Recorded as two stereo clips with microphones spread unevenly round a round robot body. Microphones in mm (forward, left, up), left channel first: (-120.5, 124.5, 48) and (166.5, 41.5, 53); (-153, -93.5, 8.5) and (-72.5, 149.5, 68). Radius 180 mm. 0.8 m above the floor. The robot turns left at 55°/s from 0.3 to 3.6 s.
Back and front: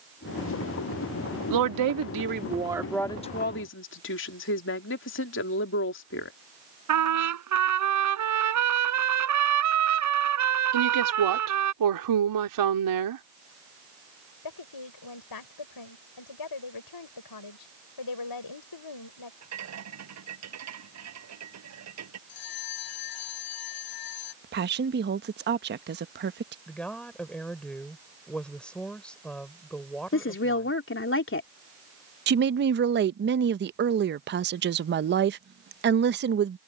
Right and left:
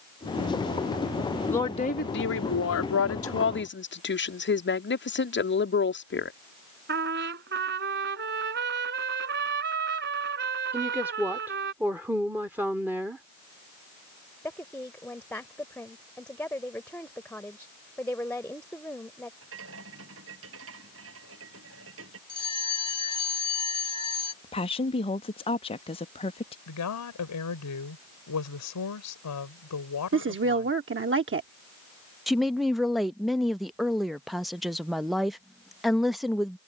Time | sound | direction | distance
1.5 | a woman speaking | 30° right | ?
6.9 | a trumpet | 10° left | ?
10.7 | a woman speaking | 15° right | ?
14.4 | a woman speaking | 170° left | ?
19.4 | a rattle | 15° left | ?
22.3 | a bell | straight behind | ?
24.4 | a woman speaking | 60° right | ?
26.7 | a woman speaking | 110° right | ?
30.1 | a woman speaking | 115° left | ?
32.3 | a woman speaking | 35° right | ?